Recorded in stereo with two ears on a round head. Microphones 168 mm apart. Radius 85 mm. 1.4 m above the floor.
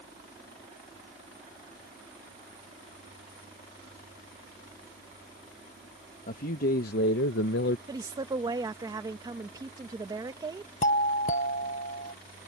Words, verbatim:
A few days later, the miller... Did he slip away after having come and peeped into the barricade?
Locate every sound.
6.3 s a man speaking: 50° left (ahead or behind); by 7.8 s 55° left (ahead or behind)
7.9 s a woman speaking: 25° right (ahead or behind)
10.8 s a doorbell: 45° left (ahead or behind)